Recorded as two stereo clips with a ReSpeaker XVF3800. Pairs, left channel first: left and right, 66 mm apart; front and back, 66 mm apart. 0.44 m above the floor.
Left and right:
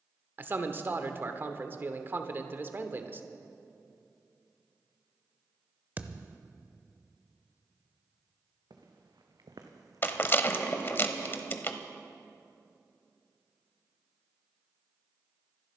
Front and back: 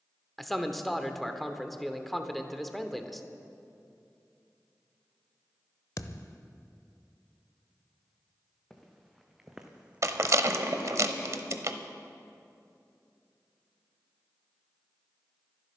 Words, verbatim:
I summoned Stoddard to our conference, feeling confident of his friendliness.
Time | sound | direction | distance
0.4 | a man speaking | 85° right | 0.9 m
6.0 | a thud | 30° right | 0.7 m
8.7 | footsteps | 85° right | 2.5 m
10.0 | a rattle | 145° left | 0.8 m